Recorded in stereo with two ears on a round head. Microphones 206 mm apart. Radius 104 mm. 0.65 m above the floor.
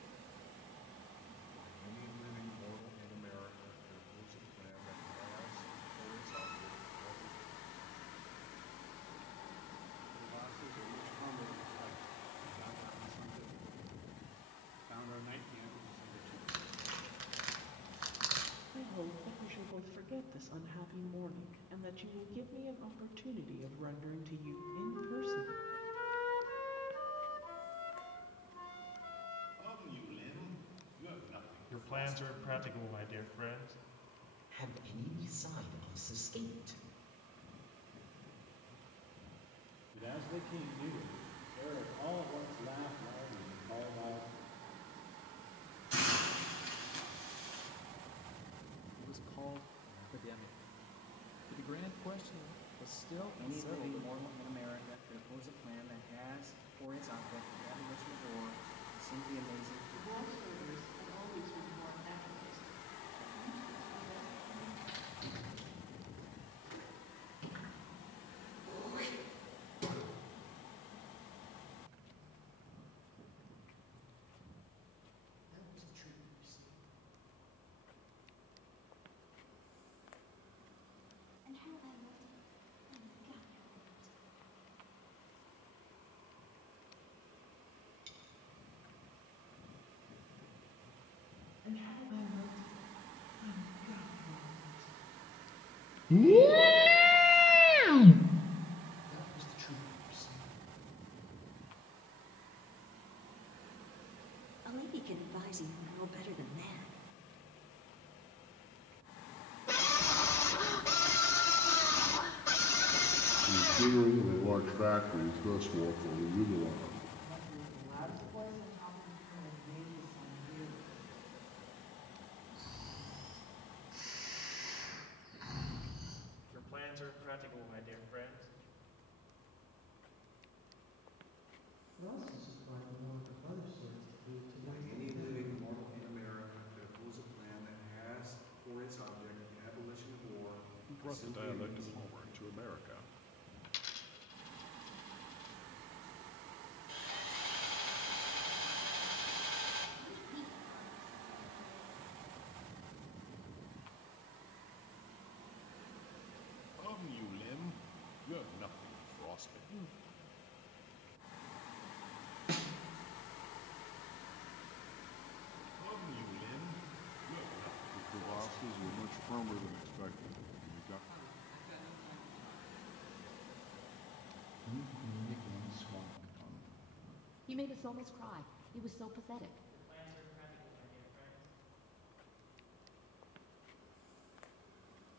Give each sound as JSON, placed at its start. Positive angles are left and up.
{"t": 1.5, "sound": "a man speaking", "side_deg": 10, "distance_m": 2.5}
{"t": 6.3, "sound": "a violin", "side_deg": -75, "distance_m": 6.0}
{"t": 10.0, "sound": "a man speaking", "side_deg": -35, "distance_m": 1.6}
{"t": 16.5, "sound": "tearing paper", "side_deg": -70, "distance_m": 1.0}
{"t": 18.7, "sound": "a woman speaking", "side_deg": -35, "distance_m": 1.0}
{"t": 24.4, "sound": "a flute", "side_deg": 10, "distance_m": 1.7}
{"t": 29.6, "sound": "a man speaking", "side_deg": -40, "distance_m": 4.0}
{"t": 31.7, "sound": "a man speaking", "side_deg": 30, "distance_m": 1.2}
{"t": 34.5, "sound": "a man speaking", "side_deg": -40, "distance_m": 2.5}
{"t": 39.9, "sound": "a man speaking", "side_deg": -35, "distance_m": 1.8}
{"t": 45.9, "sound": "a hiss", "side_deg": -55, "distance_m": 2.5}
{"t": 49.0, "sound": "a man speaking", "side_deg": 20, "distance_m": 0.6}
{"t": 53.2, "sound": "a man speaking", "side_deg": -10, "distance_m": 1.1}
{"t": 59.9, "sound": "a woman speaking", "side_deg": -40, "distance_m": 5.0}
{"t": 64.8, "sound": "a crack", "side_deg": -55, "distance_m": 7.5}
{"t": 68.7, "sound": "throat clearing", "side_deg": -40, "distance_m": 3.0}
{"t": 75.5, "sound": "a man speaking", "side_deg": -75, "distance_m": 6.5}
{"t": 81.5, "sound": "a woman speaking", "side_deg": -20, "distance_m": 4.5}
{"t": 88.1, "sound": "a dropped coin", "side_deg": -80, "distance_m": 2.0}
{"t": 91.6, "sound": "a woman speaking", "side_deg": -80, "distance_m": 3.0}
{"t": 96.1, "sound": "a scream", "side_deg": 0, "distance_m": 0.7}
{"t": 99.1, "sound": "a man speaking", "side_deg": 25, "distance_m": 2.5}
{"t": 104.7, "sound": "a woman speaking", "side_deg": -40, "distance_m": 1.2}
{"t": 109.7, "sound": "a scream", "side_deg": 10, "distance_m": 0.7}
{"t": 113.5, "sound": "a man speaking", "side_deg": -5, "distance_m": 1.0}
{"t": 117.2, "sound": "a woman speaking", "side_deg": -40, "distance_m": 4.5}
{"t": 122.5, "sound": "snoring", "side_deg": -25, "distance_m": 4.5}
{"t": 126.5, "sound": "a man speaking", "side_deg": 15, "distance_m": 2.0}
{"t": 132.0, "sound": "a woman speaking", "side_deg": -60, "distance_m": 3.5}
{"t": 134.6, "sound": "a man speaking", "side_deg": -45, "distance_m": 6.0}
{"t": 140.9, "sound": "a man speaking", "side_deg": 5, "distance_m": 0.7}
{"t": 143.6, "sound": "a dropped coin", "side_deg": 70, "distance_m": 1.1}
{"t": 146.9, "sound": "sawing", "side_deg": -55, "distance_m": 2.5}
{"t": 150.0, "sound": "a woman speaking", "side_deg": -35, "distance_m": 7.5}
{"t": 156.8, "sound": "a man speaking", "side_deg": 20, "distance_m": 0.7}
{"t": 162.5, "sound": "a snare drum", "side_deg": -45, "distance_m": 1.1}
{"t": 165.8, "sound": "a man speaking", "side_deg": -55, "distance_m": 2.0}
{"t": 167.9, "sound": "a man speaking", "side_deg": 20, "distance_m": 0.6}
{"t": 171.1, "sound": "a man speaking", "side_deg": -75, "distance_m": 4.0}
{"t": 174.7, "sound": "a man speaking", "side_deg": -35, "distance_m": 1.8}
{"t": 177.5, "sound": "a woman speaking", "side_deg": -5, "distance_m": 0.7}
{"t": 179.7, "sound": "a man speaking", "side_deg": -40, "distance_m": 6.0}